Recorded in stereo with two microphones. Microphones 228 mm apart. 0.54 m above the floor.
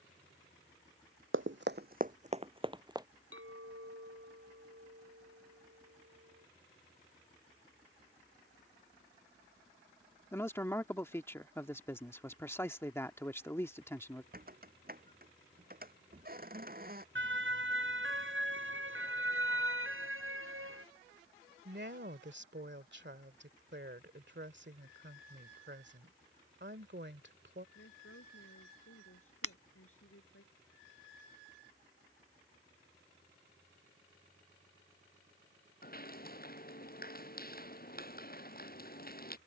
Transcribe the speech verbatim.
The most remarkable feature of this business was precisely that to which the least attention was "Now," the spoiled child declared, addressing the company present, "I'm going to play." Miss Rosemary's fingers shook as she replaced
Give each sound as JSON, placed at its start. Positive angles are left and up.
{"t": 1.3, "sound": "running footsteps", "side_deg": -65}
{"t": 3.3, "sound": "a clink", "side_deg": -65}
{"t": 10.3, "sound": "a man speaking", "side_deg": 10}
{"t": 14.3, "sound": "a squeak", "side_deg": -40}
{"t": 17.1, "sound": "a siren", "side_deg": -60}
{"t": 21.6, "sound": "a woman speaking", "side_deg": -50}
{"t": 27.8, "sound": "a woman speaking", "side_deg": 70}
{"t": 29.4, "sound": "breaking glass", "side_deg": -80}
{"t": 35.8, "sound": "dripping", "side_deg": 40}